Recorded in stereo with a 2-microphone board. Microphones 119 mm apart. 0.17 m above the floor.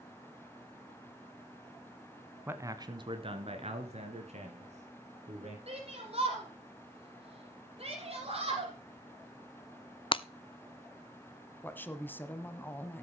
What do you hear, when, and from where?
2.5 s a man speaking: 20° right (ahead or behind), 1.3 m; by 5.6 s 75° right (ahead or behind), 4.5 m
5.7 s a shout: 55° right (ahead or behind), 5.5 m
10.1 s breaking glass: 45° left (ahead or behind), 0.5 m
11.6 s a woman speaking: 15° left (ahead or behind), 1.2 m